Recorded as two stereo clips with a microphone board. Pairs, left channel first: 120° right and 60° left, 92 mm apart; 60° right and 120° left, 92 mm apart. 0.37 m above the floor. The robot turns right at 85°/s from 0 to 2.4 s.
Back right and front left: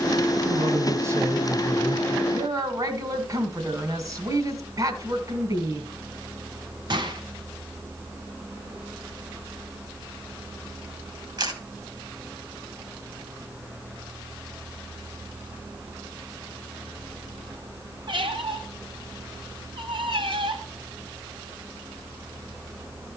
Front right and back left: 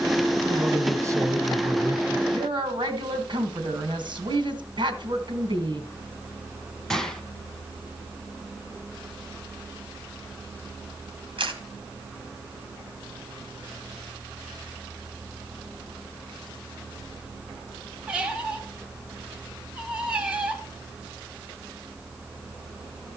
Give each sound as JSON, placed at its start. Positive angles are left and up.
{"t": 0.5, "sound": "a man speaking", "azimuth_deg": 40, "distance_m": 1.6}
{"t": 2.3, "sound": "a woman speaking", "azimuth_deg": 95, "distance_m": 2.5}
{"t": 6.9, "sound": "a gunshot", "azimuth_deg": 25, "distance_m": 1.6}
{"t": 11.4, "sound": "a camera shutter", "azimuth_deg": 95, "distance_m": 2.5}
{"t": 18.1, "sound": "a squeak", "azimuth_deg": 45, "distance_m": 1.6}